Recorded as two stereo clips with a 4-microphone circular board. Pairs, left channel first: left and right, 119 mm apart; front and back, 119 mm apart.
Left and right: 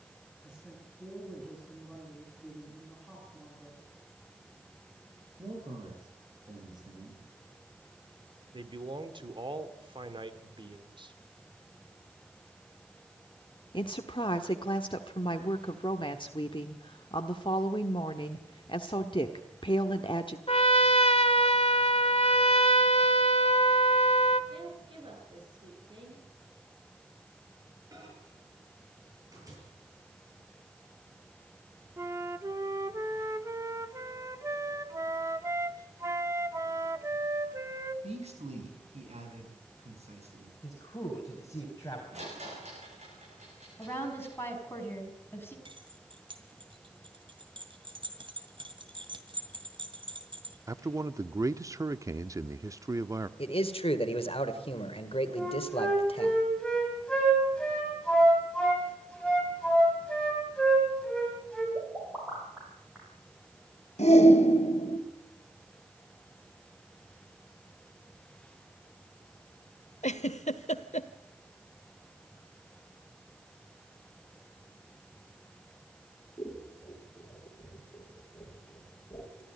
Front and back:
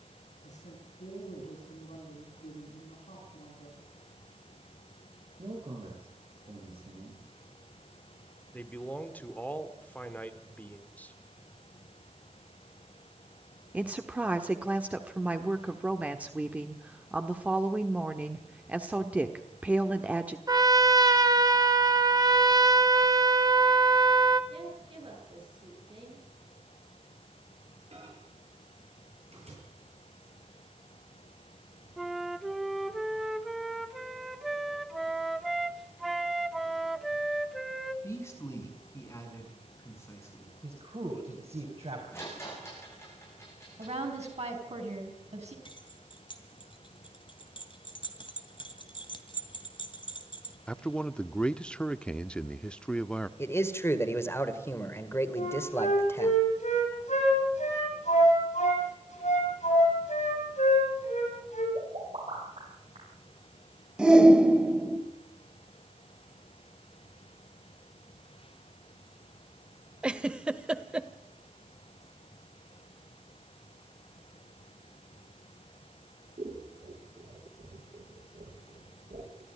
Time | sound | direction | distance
0.4 | a woman speaking | 5° right | 6.5 m
5.4 | a man speaking | 145° right | 9 m
8.5 | a man speaking | 75° right | 1.7 m
13.7 | a woman speaking | 105° left | 1.2 m
20.5 | a trumpet | 125° left | 1.3 m
24.5 | a woman speaking | 135° right | 9.5 m
27.9 | a microwave | 150° right | 9 m
32.0 | a flute | 95° right | 1.2 m
38.0 | a man speaking | 70° right | 6.5 m
40.6 | a man speaking | 150° left | 4 m
42.1 | a rattle | 70° right | 9.5 m
43.8 | a woman speaking | 160° left | 4.5 m
45.6 | keys jangling | 45° right | 2.5 m
50.7 | a man speaking | 75° right | 0.7 m
53.4 | a man speaking | 65° left | 2.0 m
55.4 | a flute | 5° left | 6.5 m
61.7 | a pop | 170° right | 7.5 m
64.0 | a shout | 95° left | 2 m
70.0 | a giggle | 100° left | 0.8 m
76.4 | scissors | 155° left | 5.5 m